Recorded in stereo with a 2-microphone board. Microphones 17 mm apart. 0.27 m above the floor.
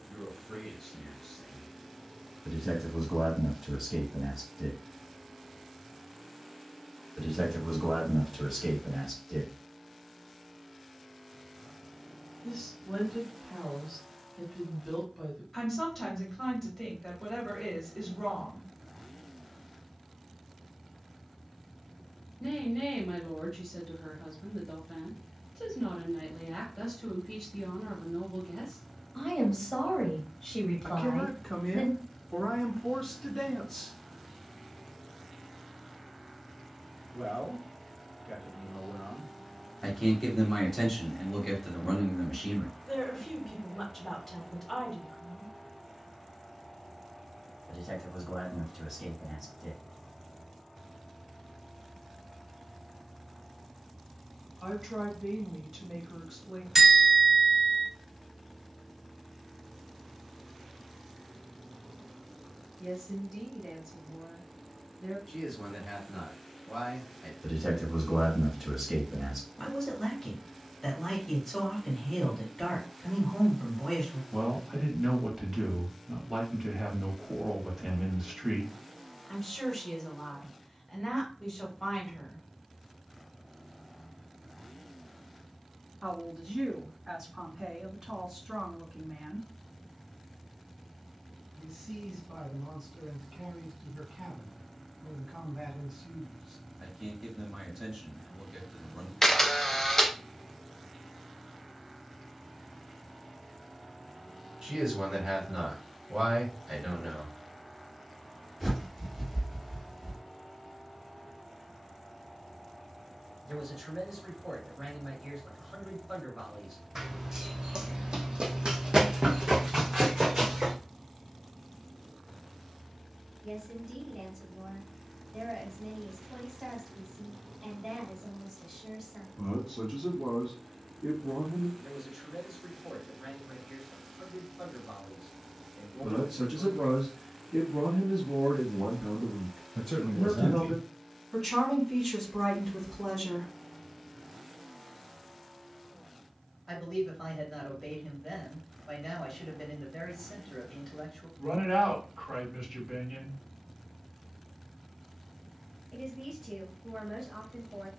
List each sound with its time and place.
0.1 s a man speaking: 20° left (ahead or behind), 1.1 m
2.5 s a man speaking: 15° right (ahead or behind), 1.2 m
7.2 s a man speaking: 5° right (ahead or behind), 1.6 m
12.4 s a woman speaking: 5° left (ahead or behind), 1.4 m
15.5 s a woman speaking: 15° left (ahead or behind), 1.1 m
22.4 s a woman speaking: 15° left (ahead or behind), 1.2 m
29.1 s a woman speaking: 30° left (ahead or behind), 1.1 m
30.8 s a man speaking: 10° left (ahead or behind), 1.7 m
37.1 s a man speaking: 20° right (ahead or behind), 0.9 m
39.8 s a man speaking: 15° left (ahead or behind), 1.0 m
42.9 s a woman speaking: 15° left (ahead or behind), 1.0 m
47.7 s a man speaking: 25° right (ahead or behind), 1.3 m
54.6 s a woman speaking: 20° right (ahead or behind), 1.0 m
56.8 s a bell: 15° right (ahead or behind), 1.9 m
62.8 s a woman speaking: 35° right (ahead or behind), 1.5 m
65.3 s a man speaking: 10° right (ahead or behind), 1.5 m
67.4 s a man speaking: 15° right (ahead or behind), 1.0 m
69.6 s a man speaking: 20° left (ahead or behind), 1.1 m
74.3 s a man speaking: 30° right (ahead or behind), 1.0 m
79.3 s a woman speaking: 20° left (ahead or behind), 1.0 m
86.0 s a woman speaking: 35° right (ahead or behind), 1.8 m
91.5 s a man speaking: 30° right (ahead or behind), 2 m
96.8 s a man speaking: 30° right (ahead or behind), 1.1 m
99.2 s a camera shutter: 25° left (ahead or behind), 0.5 m
104.6 s a man speaking: 35° right (ahead or behind), 1.8 m
108.6 s a bird: 10° right (ahead or behind), 1.7 m
113.4 s a man speaking: 10° right (ahead or behind), 1.9 m
117.0 s running footsteps: 35° right (ahead or behind), 0.9 m
123.4 s a woman speaking: 10° right (ahead or behind), 1.9 m
129.4 s a man speaking: 35° right (ahead or behind), 1.9 m
131.8 s a man speaking: 10° left (ahead or behind), 1.9 m
136.0 s a man speaking: 25° right (ahead or behind), 1.3 m
139.8 s a man speaking: centre (ahead or behind), 1.3 m
141.3 s a woman speaking: 10° left (ahead or behind), 1.9 m
146.7 s a man speaking: 5° left (ahead or behind), 0.9 m
151.4 s a man speaking: 30° right (ahead or behind), 2.0 m
155.9 s a woman speaking: 20° right (ahead or behind), 1.3 m